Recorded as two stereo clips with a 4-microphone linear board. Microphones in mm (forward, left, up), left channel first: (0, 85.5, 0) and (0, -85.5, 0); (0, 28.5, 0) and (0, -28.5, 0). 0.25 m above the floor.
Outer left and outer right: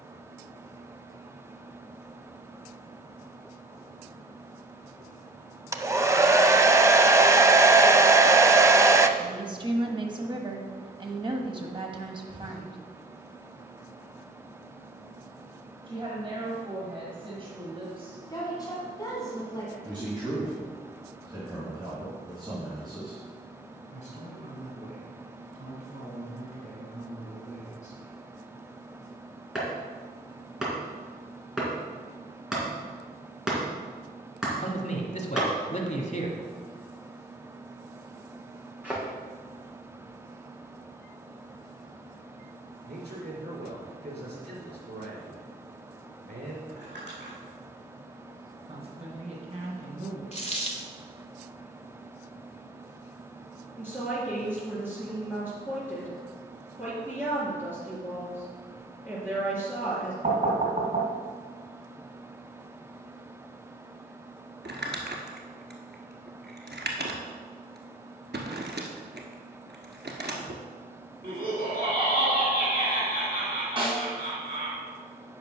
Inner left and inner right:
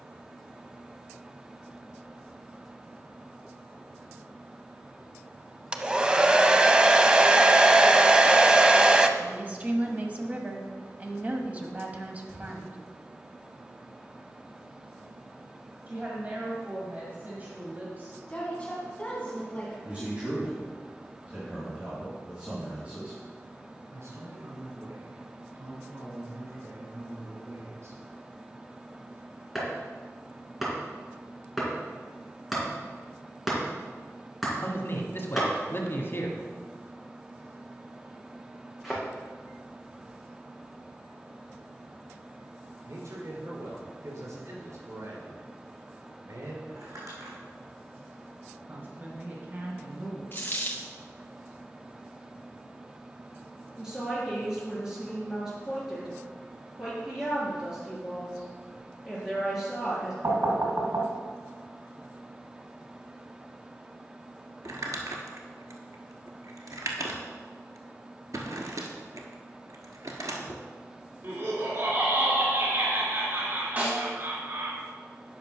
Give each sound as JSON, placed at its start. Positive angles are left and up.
{"t": 5.7, "sound": "a hair dryer", "side_deg": -15, "distance_m": 0.5}
{"t": 9.2, "sound": "a woman speaking", "side_deg": -30, "distance_m": 1.2}
{"t": 12.3, "sound": "whispering", "side_deg": -50, "distance_m": 1.8}
{"t": 15.9, "sound": "a woman speaking", "side_deg": -30, "distance_m": 1.7}
{"t": 18.3, "sound": "a woman speaking", "side_deg": 20, "distance_m": 2.5}
{"t": 19.9, "sound": "a man speaking", "side_deg": -25, "distance_m": 2.0}
{"t": 23.9, "sound": "a man speaking", "side_deg": -60, "distance_m": 3.0}
{"t": 29.6, "sound": "chopping", "side_deg": -5, "distance_m": 3.0}
{"t": 34.6, "sound": "a man speaking", "side_deg": 45, "distance_m": 1.5}
{"t": 38.8, "sound": "a thud", "side_deg": -10, "distance_m": 3.5}
{"t": 42.8, "sound": "a man speaking", "side_deg": -70, "distance_m": 3.5}
{"t": 46.7, "sound": "crumpling", "side_deg": -85, "distance_m": 3.5}
{"t": 48.7, "sound": "a man speaking", "side_deg": -35, "distance_m": 2.0}
{"t": 50.3, "sound": "a dropped coin", "side_deg": 40, "distance_m": 1.1}
{"t": 53.8, "sound": "a woman speaking", "side_deg": -10, "distance_m": 4.0}
{"t": 60.2, "sound": "knocking", "side_deg": -50, "distance_m": 1.8}
{"t": 64.7, "sound": "crumpling", "side_deg": -80, "distance_m": 1.4}
{"t": 71.2, "sound": "laughter", "side_deg": -60, "distance_m": 2.5}
{"t": 73.8, "sound": "a snare drum", "side_deg": -30, "distance_m": 2.0}